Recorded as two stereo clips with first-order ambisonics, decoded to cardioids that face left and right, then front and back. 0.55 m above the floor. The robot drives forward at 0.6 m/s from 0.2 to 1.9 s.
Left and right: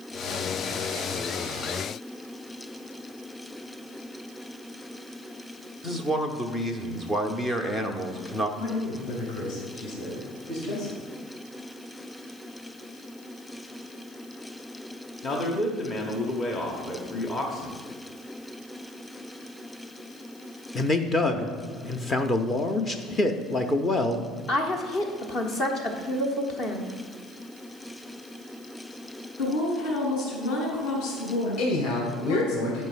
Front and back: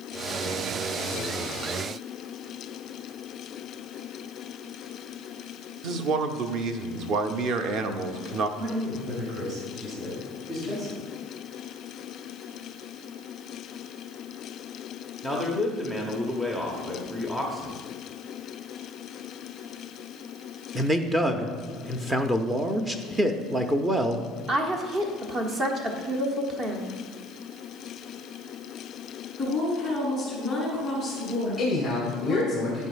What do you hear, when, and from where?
5.8 s a man speaking: 170° left, 0.8 m
8.6 s a man speaking: 125° left, 3.5 m
15.2 s a man speaking: 100° left, 1.0 m
20.8 s a man speaking: 125° left, 0.6 m
24.5 s a woman speaking: 130° left, 1.2 m
29.4 s a woman speaking: 90° left, 5 m
31.6 s a man speaking: 80° left, 3 m